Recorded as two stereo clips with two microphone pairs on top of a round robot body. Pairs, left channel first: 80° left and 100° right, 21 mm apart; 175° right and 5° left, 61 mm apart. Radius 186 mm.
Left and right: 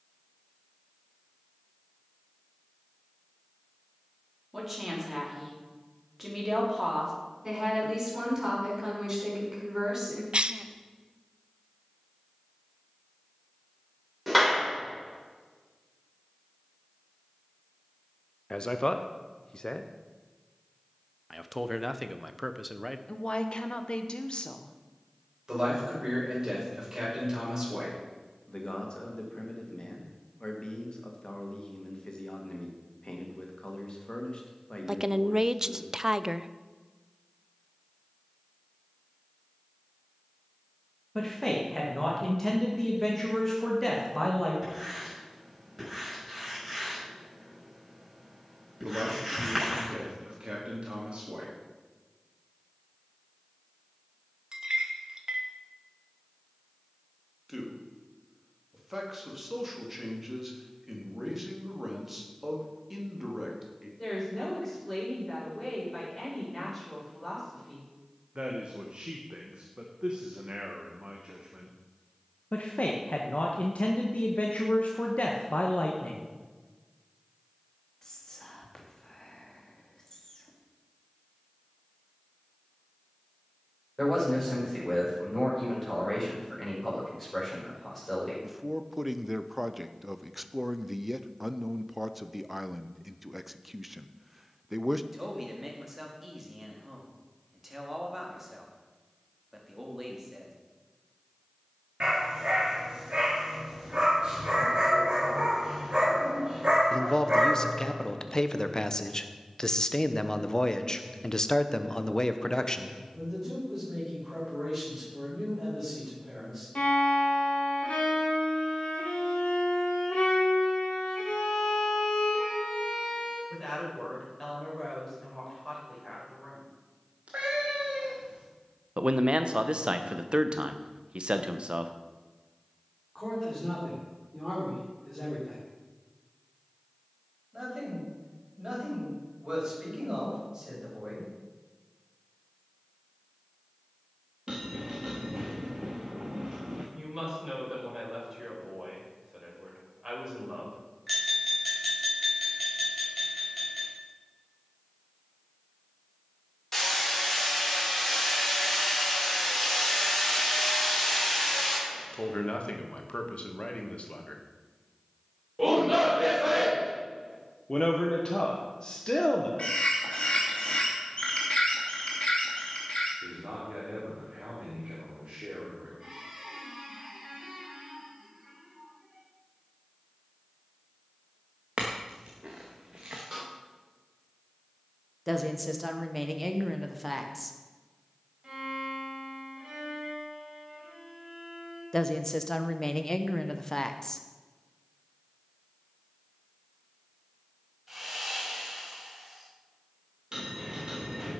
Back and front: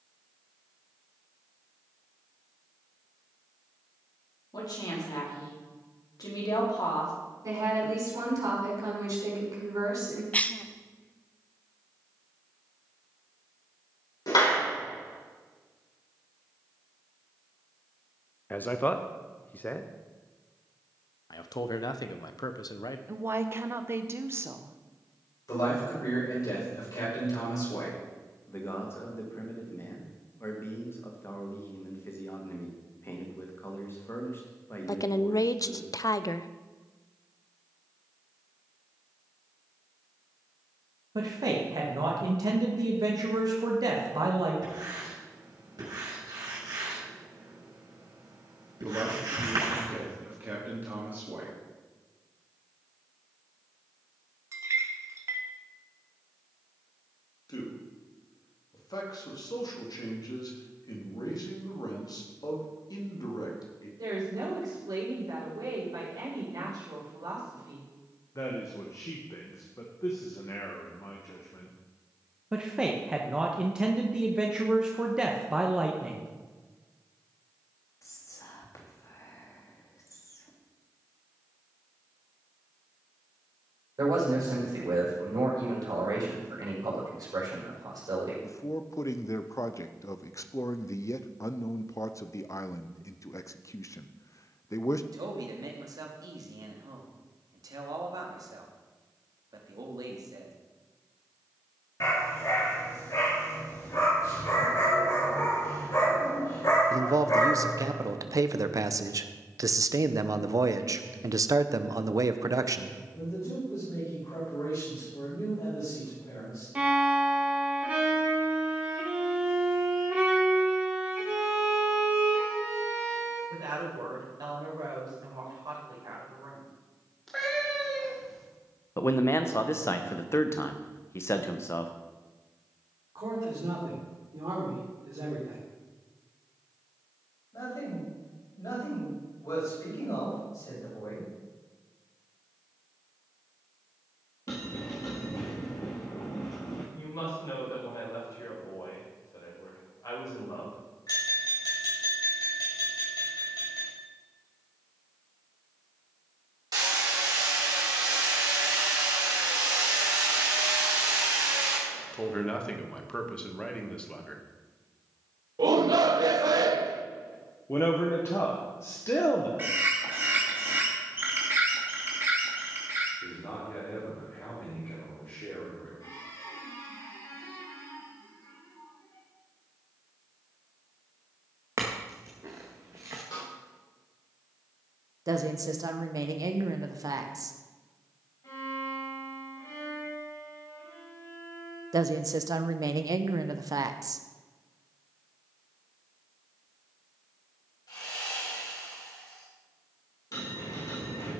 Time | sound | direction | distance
4.5 | a woman speaking | 175° right | 3.5 m
7.4 | a woman speaking | 30° right | 5 m
10.3 | a cough | 115° right | 0.9 m
14.3 | a clap | straight behind | 5.5 m
18.5 | a man speaking | 125° left | 0.9 m
21.3 | a man speaking | straight behind | 0.7 m
23.1 | a woman speaking | 50° left | 1.1 m
25.5 | a man speaking | 160° right | 6 m
28.5 | a man speaking | 130° left | 2.5 m
34.9 | a woman speaking | 160° right | 0.6 m
41.1 | a man speaking | 10° left | 1.8 m
44.6 | writing | 5° right | 6 m
48.8 | a man speaking | 60° right | 2 m
54.5 | a clink | 40° right | 1.0 m
57.5 | a man speaking | 175° right | 2.5 m
64.0 | a woman speaking | 5° left | 5.5 m
68.3 | a man speaking | 140° right | 1.1 m
72.5 | a man speaking | 80° left | 1.0 m
78.0 | whispering | 145° left | 3 m
84.0 | a man speaking | 5° left | 6 m
88.4 | a man speaking | 175° right | 0.7 m
95.1 | a man speaking | 15° right | 2 m
102.0 | a dog barking | 150° right | 5.5 m
106.9 | a man speaking | 25° left | 0.9 m
113.1 | a man speaking | 175° left | 7 m
116.8 | a violin | 70° left | 1.2 m
123.5 | a woman speaking | 5° left | 5 m
127.3 | a cat meowing | 95° right | 2.5 m
129.0 | a man speaking | 130° right | 0.8 m
133.2 | a man speaking | 5° left | 3.5 m
137.5 | a man speaking | 150° right | 6.5 m
144.5 | a bell | 140° right | 0.6 m
146.9 | a woman speaking | 160° right | 5 m
151.1 | tapping | 175° left | 7 m
156.7 | hammering | 15° left | 4 m
161.9 | a man speaking | 105° left | 1.8 m
165.6 | a shout | 10° right | 0.7 m
167.7 | a man speaking | 140° left | 1.4 m
169.6 | a bird | 55° left | 3 m
173.2 | a man speaking | 130° right | 3 m
176.0 | a squeak | 160° right | 5.5 m
181.8 | a clink | 50° right | 0.5 m
183.3 | a snare drum | 170° right | 5 m
185.3 | a woman speaking | 5° right | 1.1 m
188.4 | a violin | 150° right | 6 m
191.9 | a woman speaking | 20° left | 0.7 m
197.9 | sawing | 170° right | 4 m
200.3 | a bell | 155° right | 6 m